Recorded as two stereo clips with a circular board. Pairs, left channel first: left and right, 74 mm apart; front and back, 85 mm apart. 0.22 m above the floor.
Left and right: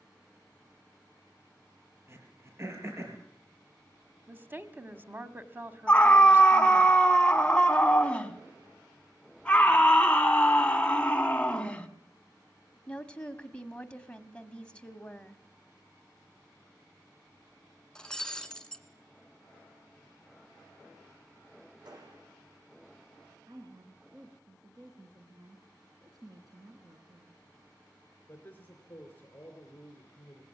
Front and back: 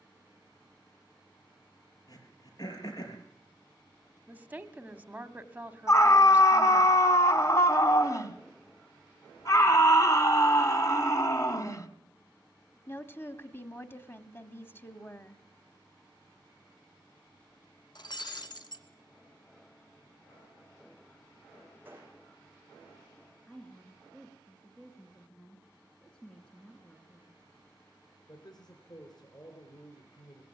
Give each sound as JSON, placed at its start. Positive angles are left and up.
{"t": 2.1, "sound": "throat clearing", "azimuth_deg": -40, "distance_m": 5.5}
{"t": 4.3, "sound": "a woman speaking", "azimuth_deg": -125, "distance_m": 1.2}
{"t": 5.9, "sound": "a scream", "azimuth_deg": 20, "distance_m": 1.8}
{"t": 12.9, "sound": "a woman speaking", "azimuth_deg": 30, "distance_m": 1.2}
{"t": 17.9, "sound": "breaking glass", "azimuth_deg": 10, "distance_m": 1.7}
{"t": 21.9, "sound": "a gunshot", "azimuth_deg": -115, "distance_m": 7.5}
{"t": 23.5, "sound": "a woman speaking", "azimuth_deg": -80, "distance_m": 2.5}
{"t": 28.3, "sound": "a man speaking", "azimuth_deg": 25, "distance_m": 4.0}